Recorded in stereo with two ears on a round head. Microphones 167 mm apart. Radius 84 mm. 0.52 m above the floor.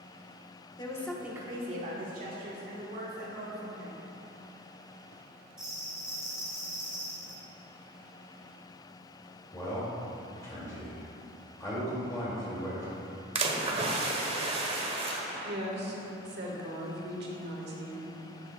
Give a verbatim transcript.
There was something crazy about his gestures and the words that rose from him. Well, returned he, I will comply with your way. Yes, said Gordon, reaching out his hand.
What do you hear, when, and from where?
0.8 s a woman speaking: 25° left (ahead or behind), 1.0 m; by 4.0 s 70° right (ahead or behind), 3.5 m
5.6 s a bell: 5° right (ahead or behind), 2.5 m
9.5 s a man speaking: 20° left (ahead or behind), 2 m
13.3 s a splash: 30° right (ahead or behind), 1.1 m
15.4 s a woman speaking: 60° right (ahead or behind), 1.6 m